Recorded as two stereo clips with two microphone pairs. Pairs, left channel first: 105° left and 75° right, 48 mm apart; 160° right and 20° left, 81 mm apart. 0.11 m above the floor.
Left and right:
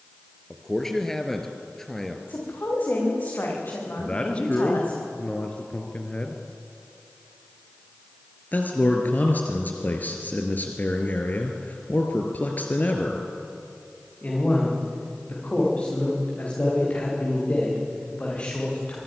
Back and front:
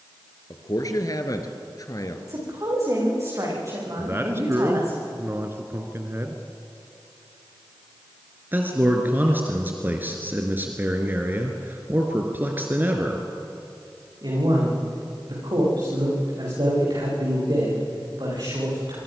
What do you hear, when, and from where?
0.5 s a man speaking: 175° right, 2.5 m
2.3 s a woman speaking: 65° left, 9.5 m
4.0 s a man speaking: 55° left, 1.8 m
8.5 s a man speaking: 75° left, 2.5 m
14.2 s a man speaking: 45° left, 10 m